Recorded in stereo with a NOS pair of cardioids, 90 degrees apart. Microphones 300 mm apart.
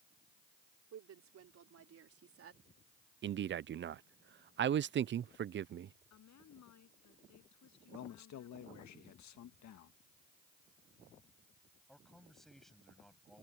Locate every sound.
0.9 s a woman speaking: 65° right; by 2.6 s 45° right
3.2 s a man speaking: 40° right
6.1 s a woman speaking: 65° left
7.9 s a man speaking: 65° left
11.9 s a man speaking: straight ahead